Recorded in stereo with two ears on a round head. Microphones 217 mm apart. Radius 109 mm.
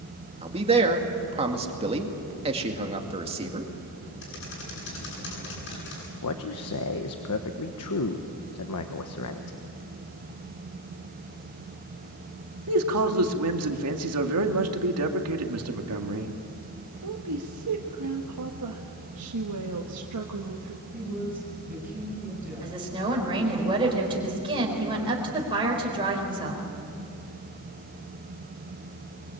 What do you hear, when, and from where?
0.4 s a man speaking: 25° right (ahead or behind), 2 m
4.2 s typing on a keyboard: 50° left (ahead or behind), 9.5 m
6.2 s a man speaking: 70° left (ahead or behind), 1.3 m
12.7 s a man speaking: 70° right (ahead or behind), 2.0 m
17.0 s a woman speaking: 80° right, 1.6 m
20.9 s a woman speaking: 10° right (ahead or behind), 10 m
22.6 s a woman speaking: 20° right (ahead or behind), 4 m